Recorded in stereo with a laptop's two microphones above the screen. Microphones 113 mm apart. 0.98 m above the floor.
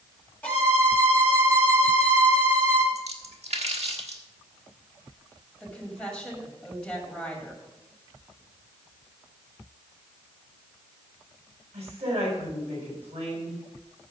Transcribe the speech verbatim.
The Confession of Odette Ryder. I said I couldn't make it plain.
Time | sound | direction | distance
0.4 | a violin | 10° left (ahead or behind) | 5.5 m
3.0 | a splash | 70° right (ahead or behind) | 1.5 m
5.6 | a woman speaking | 5° left (ahead or behind) | 5.5 m
11.7 | a woman speaking | 70° right (ahead or behind) | 6.5 m